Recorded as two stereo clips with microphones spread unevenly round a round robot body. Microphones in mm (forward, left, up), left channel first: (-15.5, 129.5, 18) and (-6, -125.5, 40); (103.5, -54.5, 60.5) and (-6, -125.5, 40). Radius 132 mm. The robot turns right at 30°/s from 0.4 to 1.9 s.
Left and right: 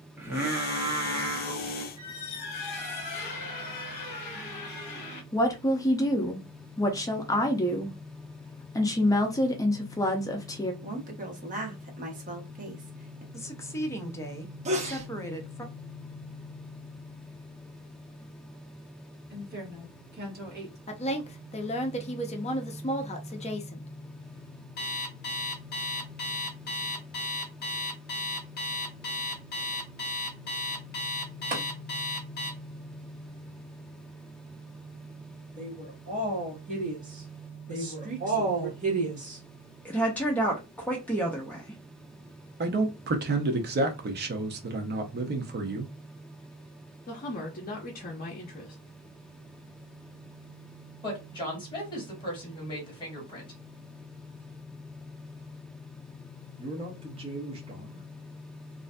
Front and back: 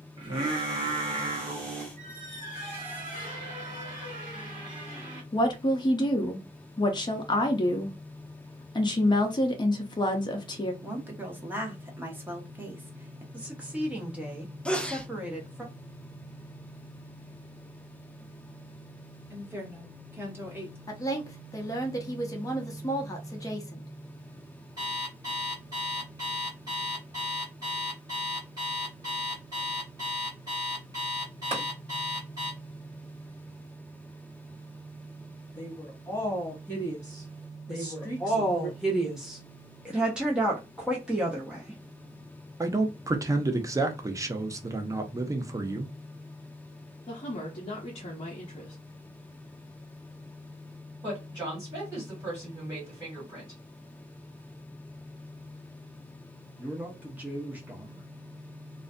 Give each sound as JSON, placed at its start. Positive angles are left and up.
{"t": 0.2, "sound": "singing", "azimuth_deg": -170, "distance_m": 0.8}
{"t": 2.0, "sound": "a squeak", "azimuth_deg": 115, "distance_m": 0.8}
{"t": 5.3, "sound": "a woman speaking", "azimuth_deg": 50, "distance_m": 0.5}
{"t": 10.8, "sound": "a woman speaking", "azimuth_deg": -115, "distance_m": 0.8}
{"t": 13.3, "sound": "a woman speaking", "azimuth_deg": 155, "distance_m": 0.6}
{"t": 14.7, "sound": "a sneeze", "azimuth_deg": -60, "distance_m": 0.6}
{"t": 19.3, "sound": "a woman speaking", "azimuth_deg": -105, "distance_m": 1.2}
{"t": 20.9, "sound": "a woman speaking", "azimuth_deg": 85, "distance_m": 0.5}
{"t": 24.8, "sound": "an alarm clock", "azimuth_deg": 145, "distance_m": 0.8}
{"t": 31.5, "sound": "tapping", "azimuth_deg": -145, "distance_m": 1.7}
{"t": 35.5, "sound": "a woman speaking", "azimuth_deg": -50, "distance_m": 1.2}
{"t": 37.7, "sound": "a woman speaking", "azimuth_deg": -90, "distance_m": 1.2}
{"t": 39.9, "sound": "a woman speaking", "azimuth_deg": 160, "distance_m": 0.6}
{"t": 42.6, "sound": "a man speaking", "azimuth_deg": -115, "distance_m": 0.6}
{"t": 47.1, "sound": "a woman speaking", "azimuth_deg": 65, "distance_m": 0.6}
{"t": 51.0, "sound": "a woman speaking", "azimuth_deg": 155, "distance_m": 1.3}
{"t": 56.6, "sound": "a man speaking", "azimuth_deg": -130, "distance_m": 0.7}